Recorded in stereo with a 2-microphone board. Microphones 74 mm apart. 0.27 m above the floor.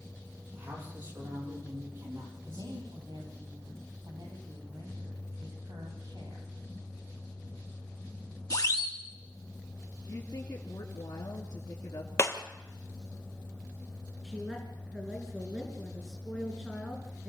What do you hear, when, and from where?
0.5 s a man speaking: 25° right (ahead or behind), 8 m; by 2.9 s 35° right (ahead or behind), 8 m
2.4 s a woman speaking: 70° right (ahead or behind), 8 m
8.5 s a siren: 50° left (ahead or behind), 2.5 m
10.0 s a woman speaking: 70° left (ahead or behind), 3 m
12.2 s breaking glass: 35° left (ahead or behind), 1.6 m
14.2 s a woman speaking: centre (ahead or behind), 3.5 m